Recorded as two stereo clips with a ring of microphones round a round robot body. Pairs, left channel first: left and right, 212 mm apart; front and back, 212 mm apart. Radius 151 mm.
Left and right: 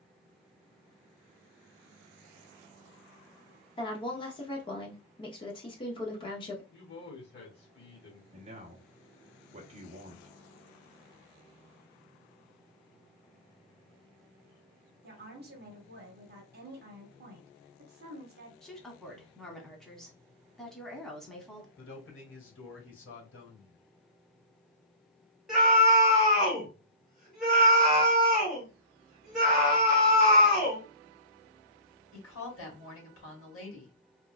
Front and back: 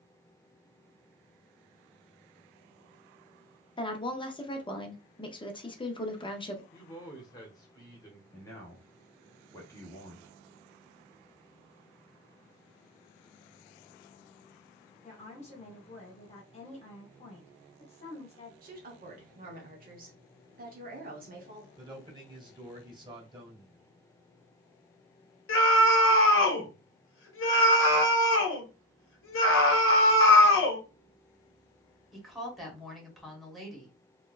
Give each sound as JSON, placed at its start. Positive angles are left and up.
{"t": 3.8, "sound": "a woman speaking", "azimuth_deg": 45, "distance_m": 0.7}
{"t": 6.7, "sound": "a man speaking", "azimuth_deg": 70, "distance_m": 1.3}
{"t": 8.3, "sound": "a man speaking", "azimuth_deg": -65, "distance_m": 0.8}
{"t": 15.0, "sound": "a woman speaking", "azimuth_deg": -60, "distance_m": 1.0}
{"t": 18.6, "sound": "a woman speaking", "azimuth_deg": 175, "distance_m": 1.3}
{"t": 21.8, "sound": "a man speaking", "azimuth_deg": 110, "distance_m": 2.0}
{"t": 25.5, "sound": "a scream", "azimuth_deg": 0, "distance_m": 1.4}
{"t": 32.1, "sound": "a woman speaking", "azimuth_deg": 90, "distance_m": 2.0}